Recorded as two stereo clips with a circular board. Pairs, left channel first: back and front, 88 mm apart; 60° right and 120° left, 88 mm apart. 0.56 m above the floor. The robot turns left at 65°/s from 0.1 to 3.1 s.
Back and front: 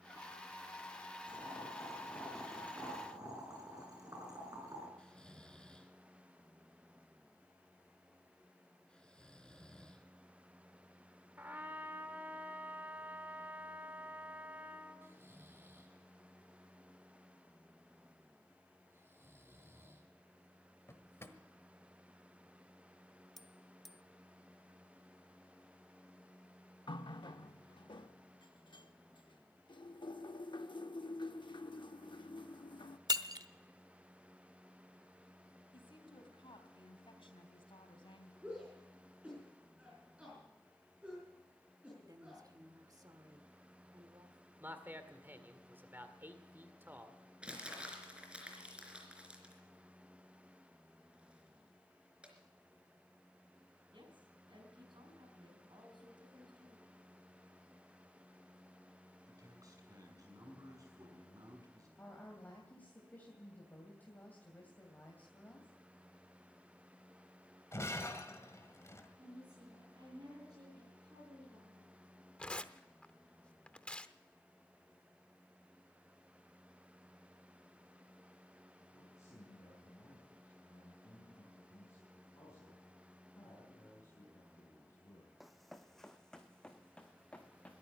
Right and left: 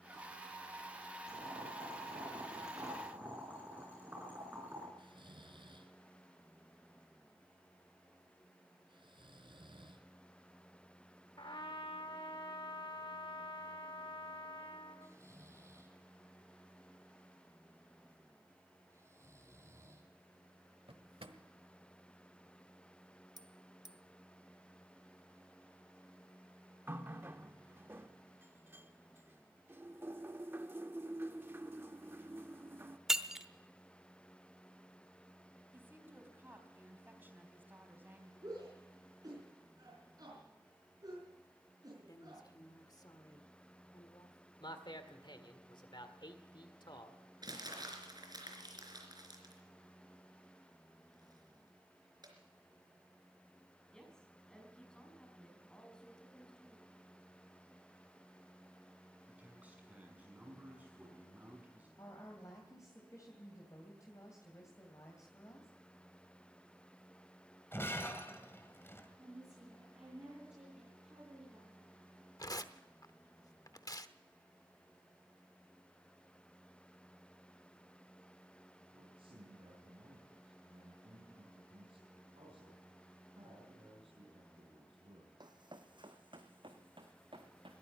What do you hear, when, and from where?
1.3 s boiling: 165° left, 5.5 m; by 4.9 s 50° left, 5.5 m
5.0 s snoring: 100° left, 1.3 m
11.4 s a trumpet: 65° right, 1.5 m
15.0 s snoring: 65° left, 2.5 m
20.9 s a drawer: 120° left, 1.2 m
23.4 s a bell: 95° left, 0.6 m
26.9 s a running tap: straight behind, 0.7 m
33.1 s breaking glass: 35° left, 0.9 m
35.7 s a woman speaking: 170° right, 3 m
38.4 s a shout: 75° left, 5.5 m
42.1 s a woman speaking: 30° right, 1.8 m
44.6 s a man speaking: 60° right, 2 m
47.4 s crumpling: 80° left, 3.5 m
53.9 s a woman speaking: 20° left, 5.5 m
59.2 s a man speaking: 45° left, 6 m
62.0 s a woman speaking: 110° right, 2.5 m
67.7 s breaking glass: 125° right, 1.9 m
69.2 s a woman speaking: 50° left, 8.5 m
72.4 s tearing paper: 105° right, 0.7 m
78.9 s a man speaking: 125° left, 5.5 m
85.4 s running footsteps: 90° left, 1.4 m; by 87.8 s 105° left, 3 m